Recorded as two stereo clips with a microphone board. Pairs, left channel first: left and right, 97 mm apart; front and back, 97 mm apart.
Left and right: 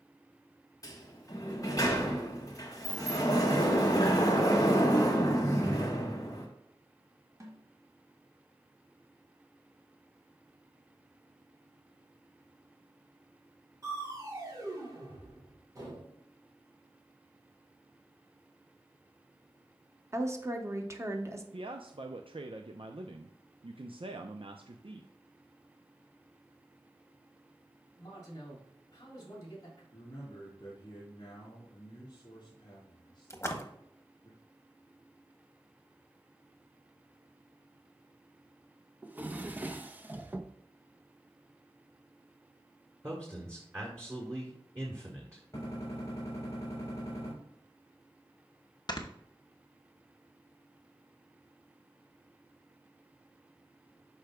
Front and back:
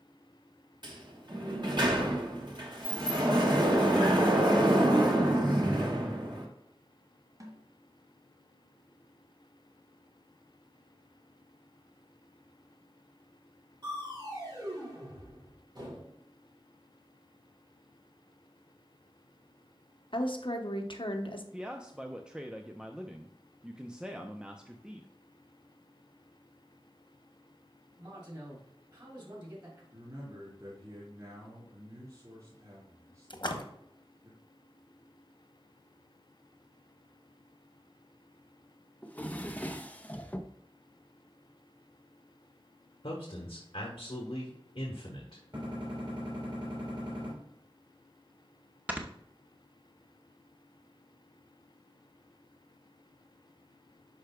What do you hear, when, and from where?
0.8 s a sliding door: 140° left, 1.5 m
7.4 s a snare drum: 140° right, 2 m
13.8 s crushing: 140° right, 3 m
20.1 s a woman speaking: 30° right, 1.0 m
21.5 s a man speaking: 100° right, 0.5 m
28.0 s a man speaking: 140° left, 4 m
29.9 s a man speaking: 130° left, 4 m
33.3 s a splash: 30° left, 0.9 m
39.0 s a drawer: 50° right, 0.6 m
43.0 s a man speaking: 30° right, 1.3 m
45.5 s a gunshot: 145° left, 4 m
48.9 s snoring: 110° left, 0.9 m